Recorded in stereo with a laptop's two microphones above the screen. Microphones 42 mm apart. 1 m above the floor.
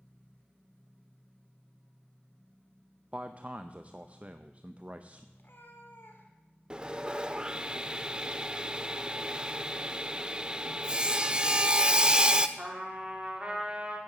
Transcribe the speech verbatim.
Five times I saw sails, and thrice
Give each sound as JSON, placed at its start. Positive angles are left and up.
{"t": 3.1, "sound": "a man speaking", "side_deg": -35, "distance_m": 0.6}
{"t": 5.3, "sound": "a cat meowing", "side_deg": 60, "distance_m": 1.7}
{"t": 6.7, "sound": "sawing", "side_deg": -20, "distance_m": 0.7}
{"t": 12.6, "sound": "a trumpet", "side_deg": -30, "distance_m": 2.0}